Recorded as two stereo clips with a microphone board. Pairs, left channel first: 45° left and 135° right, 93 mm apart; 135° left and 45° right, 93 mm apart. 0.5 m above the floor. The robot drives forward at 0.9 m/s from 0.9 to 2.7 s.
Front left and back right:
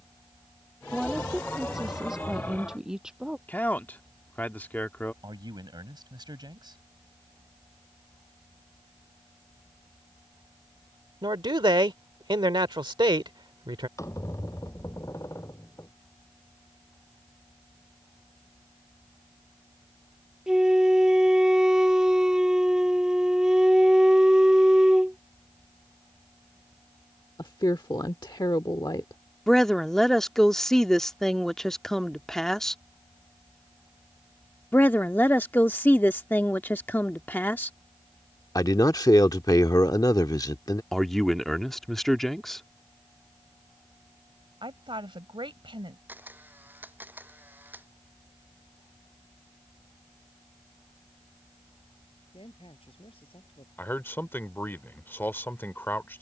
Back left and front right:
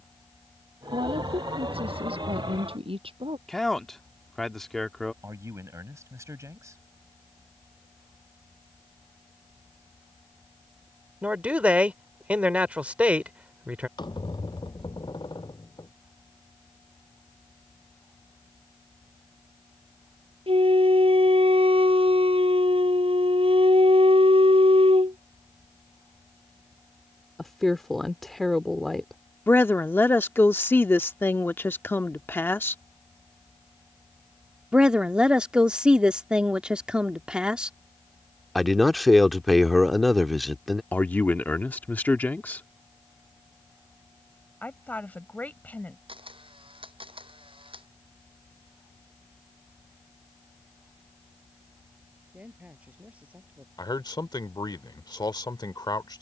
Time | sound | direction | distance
0.9 | a woman speaking | 50° right | ?
3.5 | a man speaking | 55° left | ?
5.2 | a man speaking | 100° right | ?
11.2 | a man speaking | 120° right | ?
14.0 | a squeak | 100° left | ?
20.5 | a flute | 50° right | ?
27.4 | a woman speaking | 50° left | ?
29.5 | a woman speaking | 125° left | ?
34.7 | a woman speaking | 20° left | ?
38.5 | a man speaking | 45° left | ?
40.9 | a man speaking | 125° left | ?
44.6 | a woman speaking | 155° right | ?
46.1 | a camera shutter | 65° right | ?
52.3 | a man speaking | 30° left | ?
53.8 | a man speaking | 110° left | ?